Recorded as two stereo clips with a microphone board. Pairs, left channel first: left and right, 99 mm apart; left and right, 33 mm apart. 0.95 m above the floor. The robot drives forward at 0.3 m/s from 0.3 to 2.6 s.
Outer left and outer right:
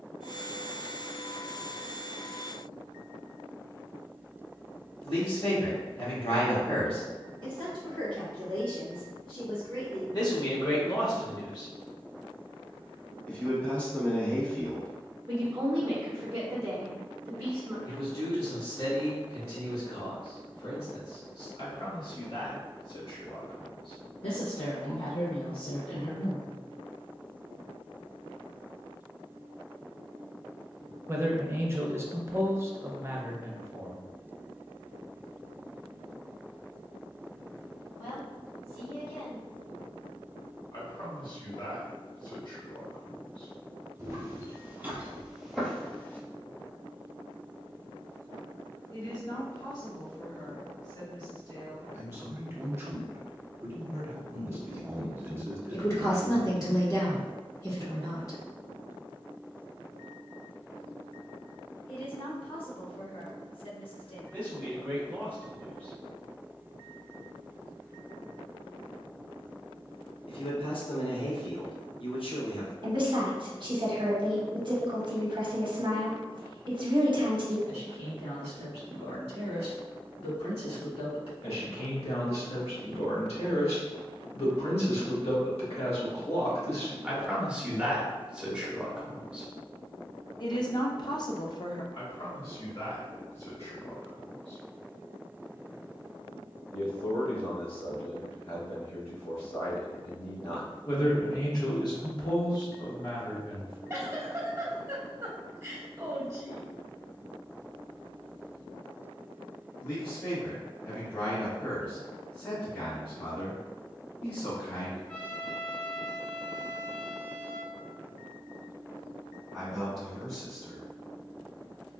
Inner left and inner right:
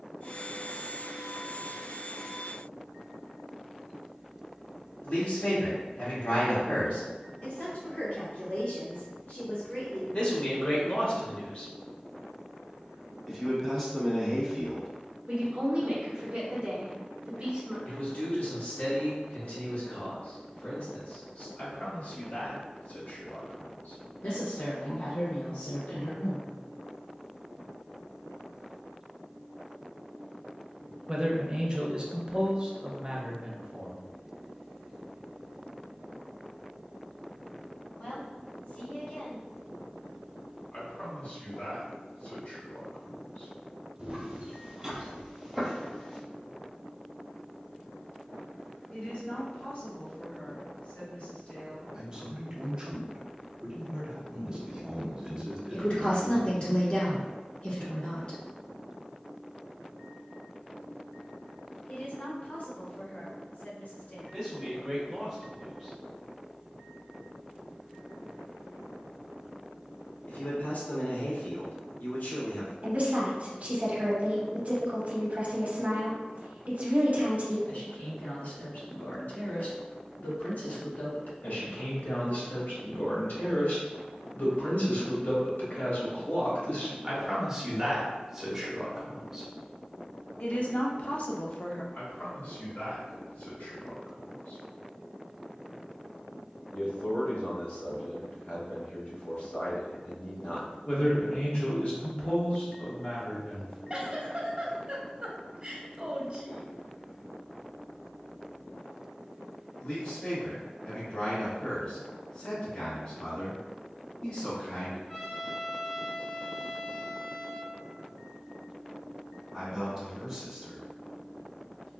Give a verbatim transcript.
Least favorite, having dried up. Hers? If such were her calculations, she was greatly This would be a great loss to the news. If you had passed them in a hayfield. We can only make her forget the day. The beast mu- It was due to some steady, continuous cause. For instance, I promise you that, said Sherlock Holmes. Missus Sterling had her meals served in her room. Whether an angel is composed of matter and form. Well, see you again. I promise you that, said Sherlock Holmes. It is not possible for her, said Missus Dale. I am sorry to intrude. What you heard happened was Miss Holmes insisted. It would cost nothing to lay down, if it were not. It is not possible for her, said Missus Dale. This would be a great loss to the news. If you had passed them in a hayfield, you would surely have... And besides, she said hurriedly, with difficulty repressing a smile, it's really time to be... As she came down the steps to the garden terrace, the princess looked up at the... As she came down the steps to the garden terrace, the princess looked up at the castle clock to see... I promise you that, said Sherlock Holmes. It is not possible for her. I promise you that, said Sherlock Holmes. The authorities on this subject have been heretofore cited and need not... Whether an angel is composed of matter and... Oh, gee. Leaf's favorite, having dried up hers, said to Goddam's father, "Be so kind." I bowed to her sister.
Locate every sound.
5.0 s a man speaking: 60° left (ahead or behind), 1.5 m
7.4 s a woman speaking: 55° left (ahead or behind), 1.8 m
10.1 s a man speaking: 40° left (ahead or behind), 0.8 m
13.3 s a man speaking: 15° left (ahead or behind), 1.0 m
15.3 s a woman speaking: 35° right (ahead or behind), 0.8 m
17.9 s a man speaking: 70° left (ahead or behind), 1.9 m
21.6 s a man speaking: 65° left (ahead or behind), 1.9 m
24.2 s a woman speaking: 70° left (ahead or behind), 0.5 m
31.1 s a man speaking: 25° right (ahead or behind), 0.5 m
38.0 s a woman speaking: 80° left, 1.9 m
40.7 s a man speaking: 50° left (ahead or behind), 1.1 m
44.0 s footsteps: 35° right (ahead or behind), 1.3 m; by 46.2 s 20° left (ahead or behind), 1.0 m
48.9 s a woman speaking: 50° left (ahead or behind), 1.8 m
51.9 s a man speaking: 25° right (ahead or behind), 0.7 m
55.7 s a woman speaking: 40° left (ahead or behind), 1.1 m
61.9 s a woman speaking: 65° left (ahead or behind), 0.8 m
64.3 s a man speaking: 15° left (ahead or behind), 1.4 m
70.3 s a man speaking: 65° left (ahead or behind), 0.7 m
72.8 s a woman speaking: 55° right (ahead or behind), 0.9 m
77.7 s a man speaking: 75° left (ahead or behind), 1.7 m
81.4 s a man speaking: 80° left, 1.3 m
87.0 s a man speaking: 10° right (ahead or behind), 0.9 m
90.4 s a woman speaking: 45° left (ahead or behind), 0.5 m
91.9 s a man speaking: 75° left (ahead or behind), 1.6 m
96.7 s a man speaking: 65° left (ahead or behind), 1.0 m
100.9 s a man speaking: 45° left (ahead or behind), 1.1 m
103.9 s a giggle: 30° right (ahead or behind), 0.8 m
109.8 s a man speaking: 45° left (ahead or behind), 1.1 m
115.1 s a trumpet: 15° left (ahead or behind), 0.7 m
119.5 s a man speaking: 5° left (ahead or behind), 1.5 m